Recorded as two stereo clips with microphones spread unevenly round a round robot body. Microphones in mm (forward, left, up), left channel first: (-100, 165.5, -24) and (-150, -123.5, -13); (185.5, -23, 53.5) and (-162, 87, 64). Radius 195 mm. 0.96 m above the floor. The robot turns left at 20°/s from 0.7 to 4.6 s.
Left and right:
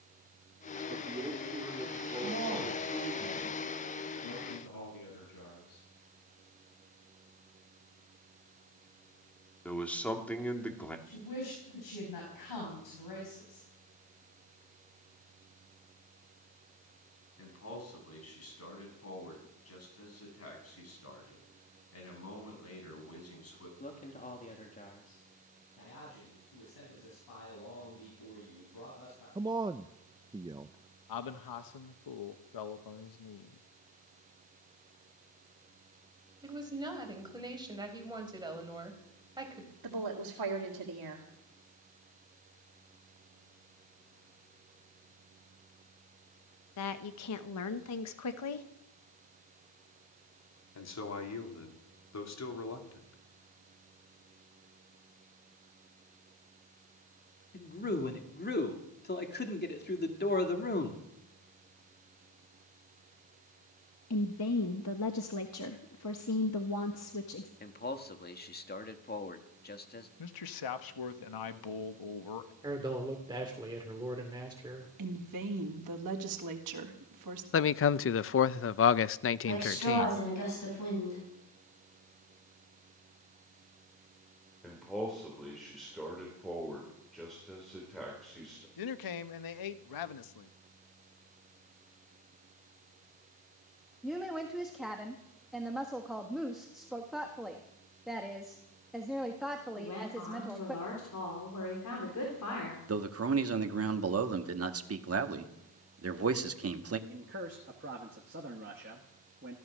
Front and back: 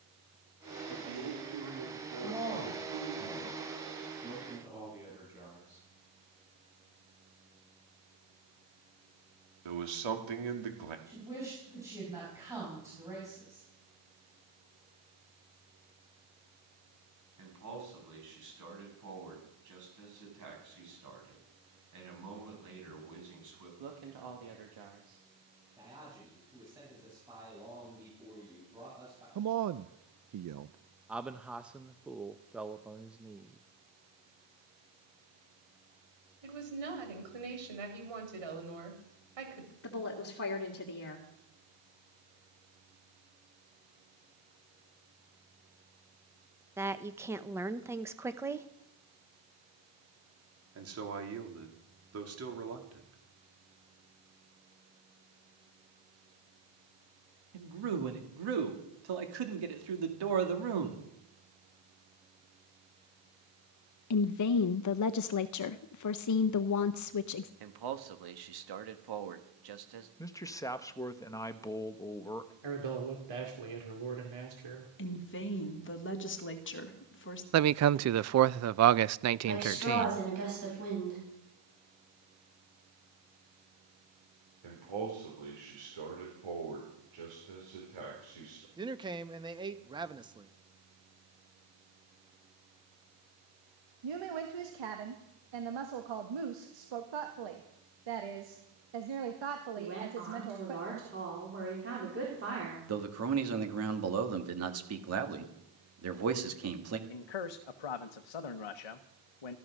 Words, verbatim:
But the old theory of the flow of water won't need all the other drugs. There was something in the glass. She wished that she had not come to the races. Impulsively, she started forward just as the taxi started, and a moment later, whizzing swiftly. Look into all the other jars. Diogenes, who was sent as a spy long before you, brought us back. Come on, he yelled. Aben Hassan the fool fell upon his knees. It was not inclination that he wanted, Eleanor. I could... The bullet was fired into the air. That you can't learn things quickly? And so I yielded, though still reluctant. It grew and it grew, till I couldn't get it through the door of the room. In vain the legislature, foreseeing the wants which... Ex Impulsively, she started forward, just as... Mister Sapsworth and I bowled over. Arabella looked bashfully at her lord and master. In vain the legislature, for... Let me come to the fourth of August, nineteen thirteen. Like straws in a gust of wind. Impulsively, she started forward, just as the taxi started. Dinner came, and they ate ravenously. Newman went to his cabin, and the muscle called Moose spoke thoughtfully. That is, as nearly thoughtfully as his mental equipment. Went on to a large hall where he found a good fire. Though the cronies on the ground below them did not speak loudly, their voices came clink. In Kursk, a province of southern Russia, went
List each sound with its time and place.
0.9 s a man speaking: 160° right, 2.5 m; by 3.2 s 155° left, 2.5 m
2.2 s a man speaking: 120° right, 7 m; by 3.6 s 145° right, 7 m
4.2 s a man speaking: 90° left, 9 m; by 5.9 s 80° left, 9 m
9.7 s a man speaking: 165° left, 2.5 m
11.1 s a woman speaking: 80° left, 5.5 m
17.4 s a man speaking: 120° left, 7 m
23.8 s a man speaking: 145° left, 2 m
25.8 s a man speaking: 80° left, 9 m
29.4 s a man speaking: 175° right, 0.5 m
31.1 s a man speaking: 75° left, 0.7 m
36.4 s a woman speaking: 175° right, 4.5 m
39.8 s a woman speaking: 75° right, 2.0 m
46.8 s a woman speaking: 80° left, 1.0 m
50.8 s a man speaking: 110° left, 3 m
57.5 s a man speaking: 140° left, 2 m
64.1 s a woman speaking: 30° left, 0.6 m
67.6 s a man speaking: 140° left, 1.7 m
70.2 s a man speaking: 65° left, 1.0 m
72.6 s a man speaking: 175° right, 2.5 m
75.0 s a woman speaking: 75° right, 1.7 m
77.5 s a man speaking: 120° left, 0.5 m
79.5 s a woman speaking: 110° left, 8.5 m
84.6 s a man speaking: 170° left, 4 m
88.8 s a man speaking: 85° left, 0.8 m
94.0 s a woman speaking: 170° left, 1.6 m
99.8 s a woman speaking: 105° left, 3.5 m
102.9 s a man speaking: 145° right, 1.6 m
107.1 s a man speaking: 35° right, 0.9 m